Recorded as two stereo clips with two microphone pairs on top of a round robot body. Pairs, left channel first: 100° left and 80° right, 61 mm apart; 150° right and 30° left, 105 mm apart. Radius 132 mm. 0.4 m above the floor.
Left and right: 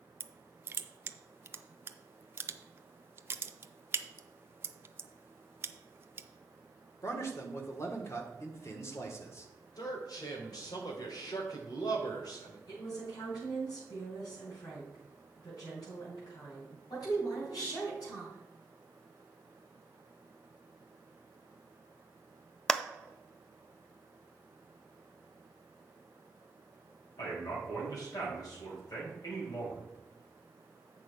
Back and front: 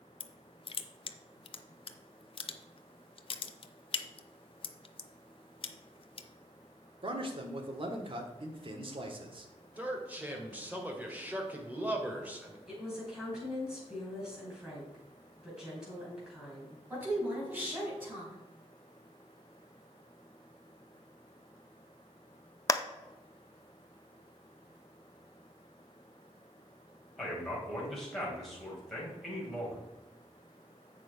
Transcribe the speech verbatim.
Garnish them with a lemon cut in thin slices. Search some of your shirking lubbers. It was a countenance fearless and frank, but gentle and kind. What do we want of a shirt, Tom? I am not going to stand this sort of thing any longer.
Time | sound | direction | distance
0.2 | crushing | 120° right | 0.6 m
7.0 | a man speaking | 55° left | 1.5 m
9.8 | a man speaking | 110° left | 1.9 m
12.7 | a woman speaking | 115° left | 5 m
16.9 | a woman speaking | 105° left | 4.5 m
22.7 | a clap | 155° right | 0.7 m
27.2 | a man speaking | 125° left | 4 m